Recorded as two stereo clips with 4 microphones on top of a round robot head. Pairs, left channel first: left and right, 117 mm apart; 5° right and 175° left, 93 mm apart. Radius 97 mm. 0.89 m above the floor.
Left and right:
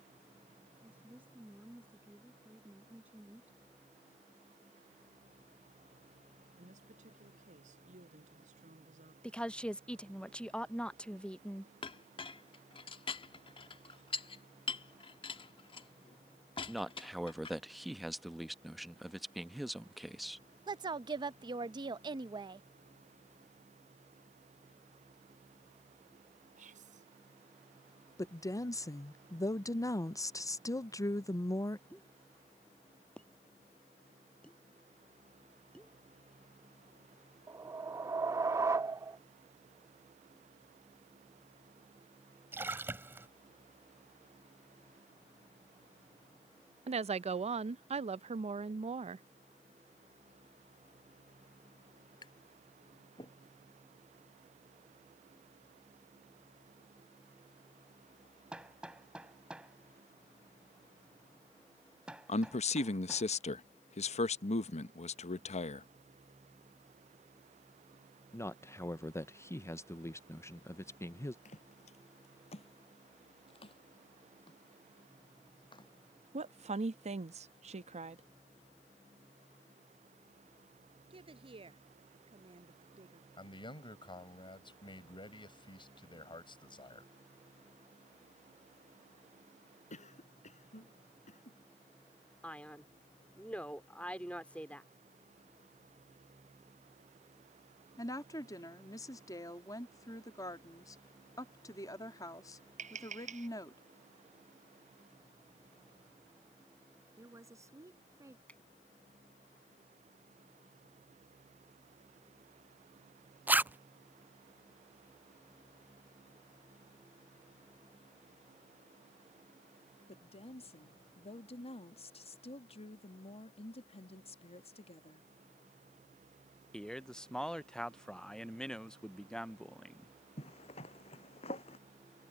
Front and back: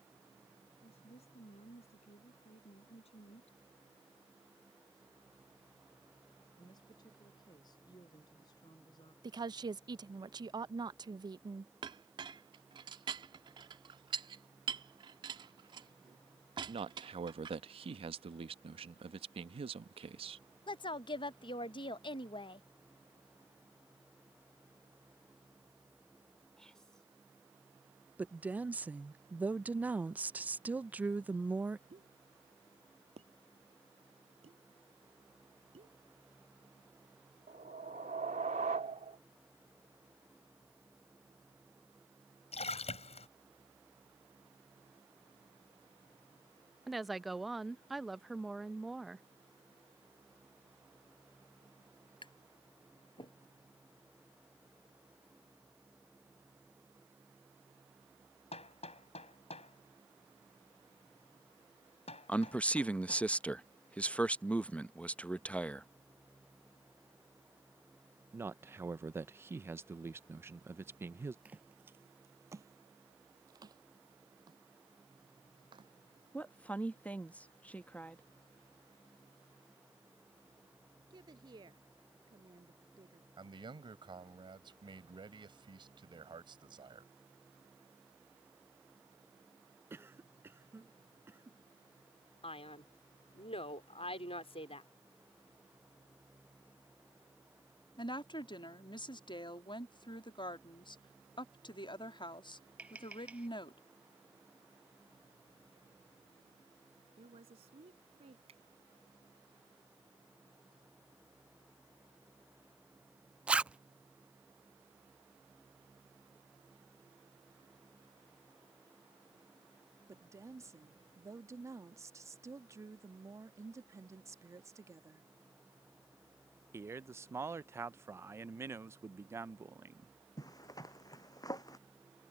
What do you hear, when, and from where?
0.8 s a woman speaking: 15° right; by 3.6 s 10° right
6.6 s a woman speaking: 65° right
9.2 s a woman speaking: 170° left
11.8 s a clink: 135° left
16.7 s a man speaking: straight behind
20.7 s a woman speaking: 40° right
26.6 s whispering: 90° right
28.2 s a woman speaking: 115° left
31.9 s a pop: 170° left
37.5 s a whoosh: 155° right
42.5 s a splash: 15° right
46.9 s a woman speaking: 95° right
52.2 s tapping: 30° left
58.5 s hammering: 5° right
62.3 s a man speaking: 70° left
68.3 s a man speaking: 135° left
71.5 s footsteps: 100° left; by 75.9 s 140° left
76.3 s a woman speaking: 80° right
81.1 s a woman speaking: 130° right
83.4 s a man speaking: 140° left
89.9 s a cough: 110° left
92.4 s a man speaking: 10° left
98.0 s a woman speaking: 25° left
102.8 s tapping: 105° right
107.2 s a woman speaking: 155° right
108.5 s a finger snap: 170° left
113.5 s a zipper: 135° right
120.1 s a woman speaking: 120° left
126.7 s a man speaking: 170° left
130.4 s a zipper: 45° left